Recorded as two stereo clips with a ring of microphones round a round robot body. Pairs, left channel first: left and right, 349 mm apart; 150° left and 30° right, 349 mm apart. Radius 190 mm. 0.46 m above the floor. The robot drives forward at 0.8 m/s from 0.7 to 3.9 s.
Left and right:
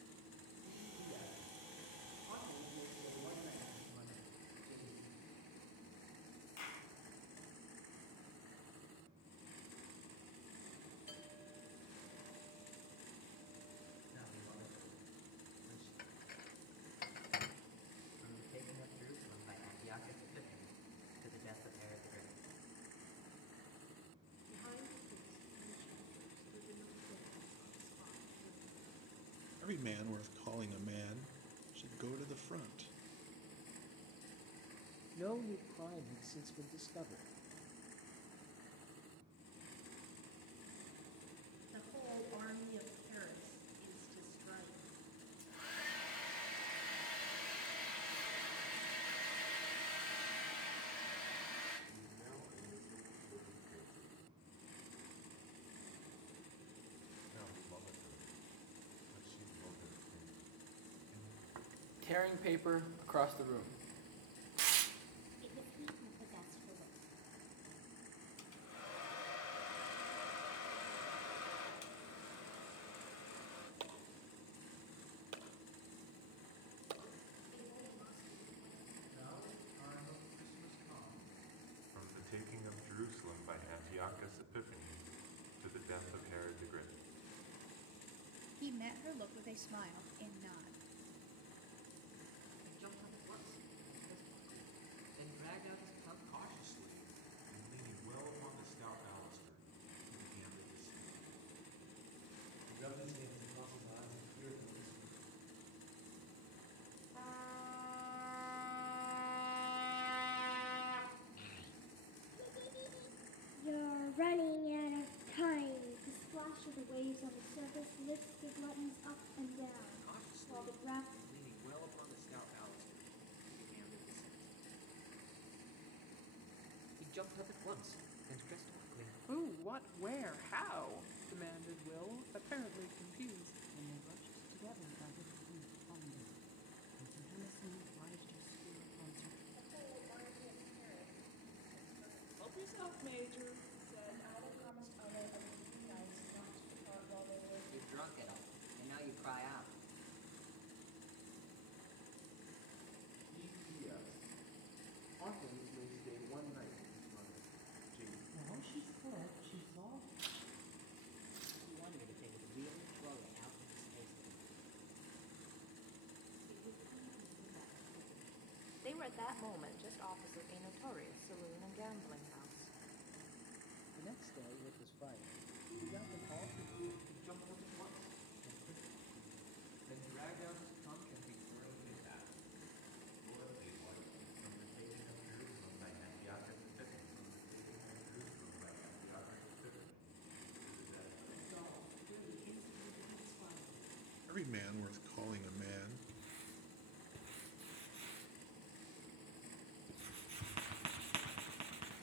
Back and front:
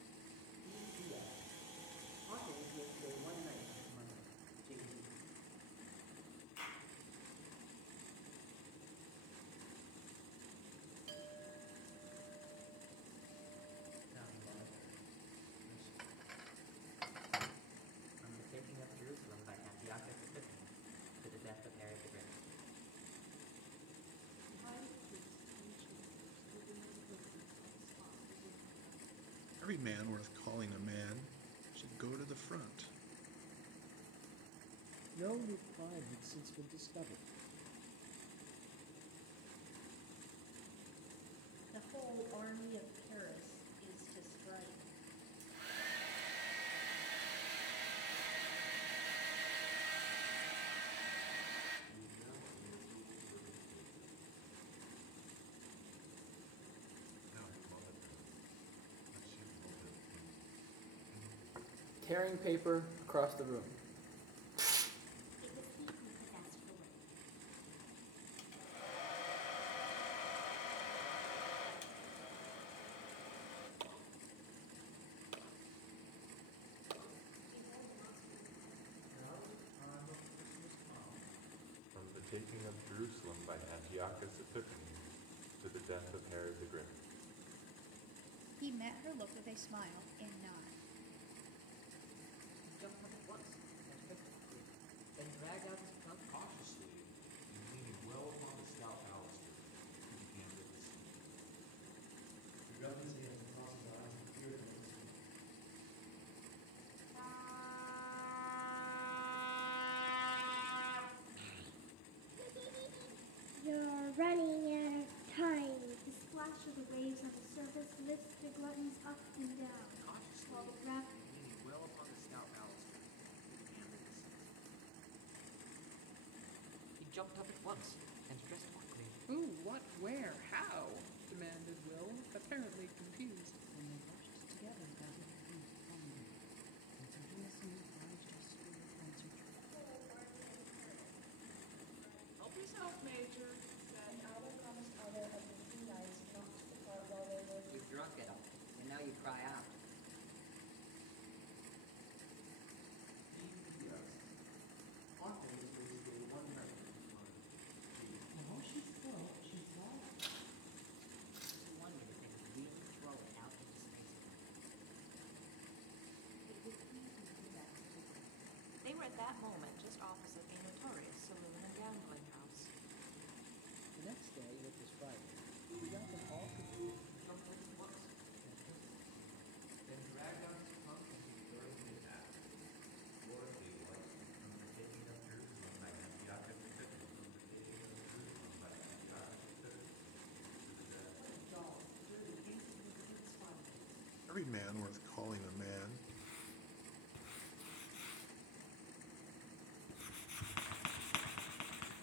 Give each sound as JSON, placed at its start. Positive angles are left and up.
{"t": 0.7, "sound": "a man speaking", "azimuth_deg": -100, "distance_m": 5.5}
{"t": 6.6, "sound": "a clap", "azimuth_deg": 100, "distance_m": 4.0}
{"t": 11.1, "sound": "a clink", "azimuth_deg": -5, "distance_m": 2.0}
{"t": 14.1, "sound": "a man speaking", "azimuth_deg": 150, "distance_m": 8.5}
{"t": 16.0, "sound": "dishes clattering", "azimuth_deg": 60, "distance_m": 0.5}
{"t": 18.2, "sound": "a man speaking", "azimuth_deg": 60, "distance_m": 5.5}
{"t": 24.5, "sound": "a woman speaking", "azimuth_deg": 45, "distance_m": 4.5}
{"t": 29.6, "sound": "a man speaking", "azimuth_deg": -35, "distance_m": 0.7}
{"t": 35.1, "sound": "a man speaking", "azimuth_deg": 5, "distance_m": 0.7}
{"t": 41.7, "sound": "a woman speaking", "azimuth_deg": -135, "distance_m": 3.0}
{"t": 45.2, "sound": "a hair dryer", "azimuth_deg": 35, "distance_m": 4.5}
{"t": 51.9, "sound": "a man speaking", "azimuth_deg": -170, "distance_m": 4.5}
{"t": 57.3, "sound": "a man speaking", "azimuth_deg": 15, "distance_m": 4.0}
{"t": 61.4, "sound": "tearing paper", "azimuth_deg": -110, "distance_m": 0.9}
{"t": 65.4, "sound": "a woman speaking", "azimuth_deg": -160, "distance_m": 3.0}
{"t": 68.4, "sound": "a hair dryer", "azimuth_deg": 140, "distance_m": 1.4}
{"t": 73.8, "sound": "chopping", "azimuth_deg": -80, "distance_m": 3.0}
{"t": 77.5, "sound": "a woman speaking", "azimuth_deg": 145, "distance_m": 7.5}
{"t": 79.1, "sound": "a man speaking", "azimuth_deg": -145, "distance_m": 7.5}
{"t": 82.0, "sound": "a man speaking", "azimuth_deg": -105, "distance_m": 2.0}
{"t": 88.6, "sound": "a woman speaking", "azimuth_deg": -65, "distance_m": 0.9}
{"t": 92.7, "sound": "a man speaking", "azimuth_deg": -135, "distance_m": 2.0}
{"t": 96.3, "sound": "a man speaking", "azimuth_deg": -140, "distance_m": 4.5}
{"t": 102.7, "sound": "a man speaking", "azimuth_deg": -150, "distance_m": 9.0}
{"t": 107.1, "sound": "a trumpet", "azimuth_deg": 175, "distance_m": 8.0}
{"t": 111.4, "sound": "a child speaking", "azimuth_deg": 30, "distance_m": 0.7}
{"t": 116.1, "sound": "a woman speaking", "azimuth_deg": 160, "distance_m": 1.3}
{"t": 120.0, "sound": "a man speaking", "azimuth_deg": 135, "distance_m": 1.6}
{"t": 127.0, "sound": "a man speaking", "azimuth_deg": -30, "distance_m": 1.3}
{"t": 129.3, "sound": "a woman speaking", "azimuth_deg": 10, "distance_m": 1.0}
{"t": 133.7, "sound": "a woman speaking", "azimuth_deg": 165, "distance_m": 0.9}
{"t": 139.6, "sound": "a woman speaking", "azimuth_deg": 90, "distance_m": 9.0}
{"t": 142.4, "sound": "a woman speaking", "azimuth_deg": 15, "distance_m": 2.0}
{"t": 144.1, "sound": "a woman speaking", "azimuth_deg": -120, "distance_m": 9.5}
{"t": 147.7, "sound": "a man speaking", "azimuth_deg": -80, "distance_m": 1.9}
{"t": 153.3, "sound": "a man speaking", "azimuth_deg": 175, "distance_m": 5.5}
{"t": 158.3, "sound": "a woman speaking", "azimuth_deg": -160, "distance_m": 3.0}
{"t": 160.2, "sound": "a zipper", "azimuth_deg": -120, "distance_m": 5.5}
{"t": 161.7, "sound": "a man speaking", "azimuth_deg": -30, "distance_m": 1.3}
{"t": 166.5, "sound": "a woman speaking", "azimuth_deg": -135, "distance_m": 3.5}
{"t": 168.8, "sound": "a woman speaking", "azimuth_deg": 5, "distance_m": 1.5}
{"t": 174.0, "sound": "a man speaking", "azimuth_deg": 25, "distance_m": 0.7}
{"t": 175.7, "sound": "a chime", "azimuth_deg": 30, "distance_m": 3.0}
{"t": 177.1, "sound": "a man speaking", "azimuth_deg": 175, "distance_m": 4.0}
{"t": 181.5, "sound": "a man speaking", "azimuth_deg": 90, "distance_m": 4.5}
{"t": 184.4, "sound": "a man speaking", "azimuth_deg": 100, "distance_m": 9.5}
{"t": 187.2, "sound": "a man speaking", "azimuth_deg": 130, "distance_m": 5.5}
{"t": 191.2, "sound": "a woman speaking", "azimuth_deg": 130, "distance_m": 4.0}
{"t": 194.3, "sound": "a man speaking", "azimuth_deg": -135, "distance_m": 0.8}
{"t": 196.1, "sound": "writing", "azimuth_deg": -165, "distance_m": 2.5}